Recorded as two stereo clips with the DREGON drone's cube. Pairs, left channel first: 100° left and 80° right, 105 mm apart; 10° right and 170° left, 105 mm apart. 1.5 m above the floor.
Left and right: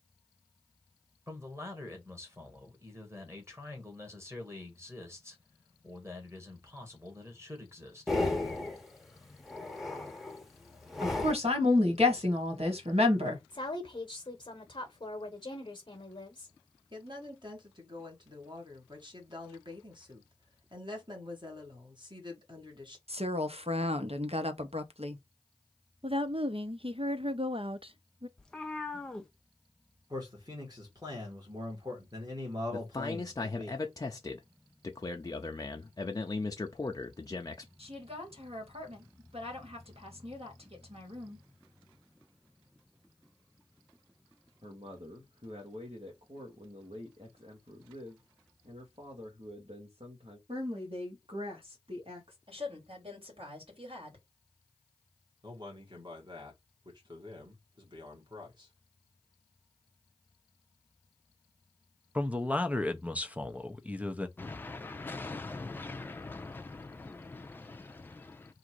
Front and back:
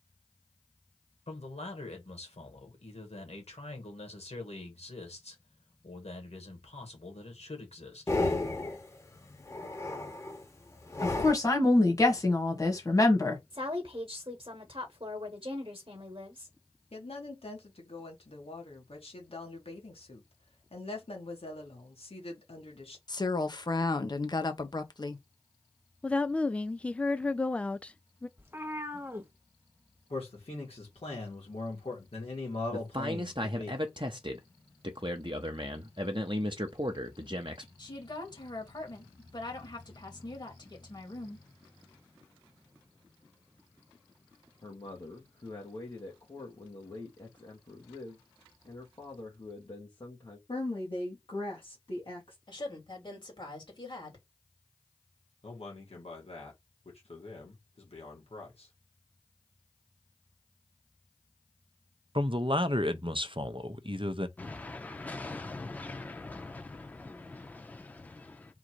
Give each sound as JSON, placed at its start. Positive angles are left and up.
{"t": 1.3, "sound": "a man speaking", "azimuth_deg": -15, "distance_m": 1.7}
{"t": 8.1, "sound": "breathing", "azimuth_deg": 10, "distance_m": 1.0}
{"t": 11.0, "sound": "a woman speaking", "azimuth_deg": -70, "distance_m": 1.9}
{"t": 13.5, "sound": "a woman speaking", "azimuth_deg": 135, "distance_m": 0.9}
{"t": 16.9, "sound": "a woman speaking", "azimuth_deg": -35, "distance_m": 1.6}
{"t": 23.1, "sound": "a woman speaking", "azimuth_deg": -60, "distance_m": 0.8}
{"t": 26.0, "sound": "a woman speaking", "azimuth_deg": -90, "distance_m": 0.5}
{"t": 28.4, "sound": "a cat meowing", "azimuth_deg": 170, "distance_m": 0.7}
{"t": 30.1, "sound": "a man speaking", "azimuth_deg": -25, "distance_m": 1.8}
{"t": 32.7, "sound": "a man speaking", "azimuth_deg": 140, "distance_m": 0.5}
{"t": 37.8, "sound": "a woman speaking", "azimuth_deg": -60, "distance_m": 2.0}
{"t": 44.6, "sound": "a man speaking", "azimuth_deg": -55, "distance_m": 1.3}
{"t": 50.5, "sound": "a woman speaking", "azimuth_deg": -45, "distance_m": 1.6}
{"t": 52.5, "sound": "a woman speaking", "azimuth_deg": -50, "distance_m": 2.5}
{"t": 55.4, "sound": "a man speaking", "azimuth_deg": -35, "distance_m": 1.7}
{"t": 62.1, "sound": "a man speaking", "azimuth_deg": -155, "distance_m": 0.6}
{"t": 64.4, "sound": "an explosion", "azimuth_deg": 45, "distance_m": 0.5}